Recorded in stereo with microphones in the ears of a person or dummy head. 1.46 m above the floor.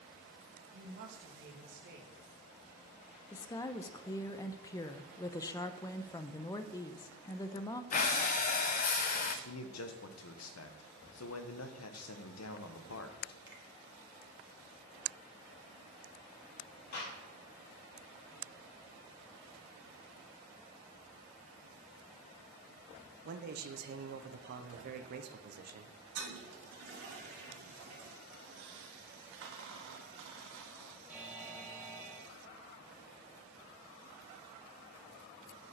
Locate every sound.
0.7 s a woman speaking: 60° right (ahead or behind), 2.5 m
3.3 s a woman speaking: 20° left (ahead or behind), 0.7 m
7.9 s breathing: 45° left (ahead or behind), 0.7 m
9.4 s a man speaking: 80° left, 1.1 m
13.5 s a finger snap: 15° right (ahead or behind), 1.9 m
16.9 s a gunshot: 55° left (ahead or behind), 3.5 m
23.2 s a man speaking: 55° right (ahead or behind), 0.8 m
26.2 s a toilet flushing: 70° right (ahead or behind), 2 m
28.3 s a squeak: 65° right (ahead or behind), 1.4 m
31.1 s a buzzer: 10° right (ahead or behind), 1.4 m